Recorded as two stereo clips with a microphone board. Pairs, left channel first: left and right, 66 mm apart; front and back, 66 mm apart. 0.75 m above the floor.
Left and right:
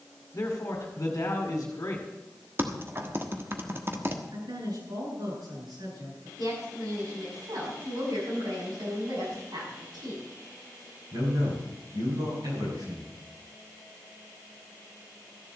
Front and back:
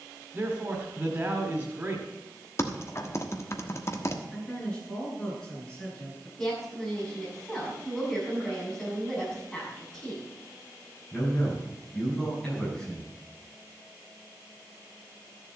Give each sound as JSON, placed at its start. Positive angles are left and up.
{"t": 0.3, "sound": "a man speaking", "azimuth_deg": 125, "distance_m": 2.0}
{"t": 2.6, "sound": "typing on a keyboard", "azimuth_deg": -40, "distance_m": 1.3}
{"t": 4.3, "sound": "a woman speaking", "azimuth_deg": -75, "distance_m": 8.0}
{"t": 6.4, "sound": "a woman speaking", "azimuth_deg": -80, "distance_m": 7.0}
{"t": 11.1, "sound": "a man speaking", "azimuth_deg": -80, "distance_m": 6.5}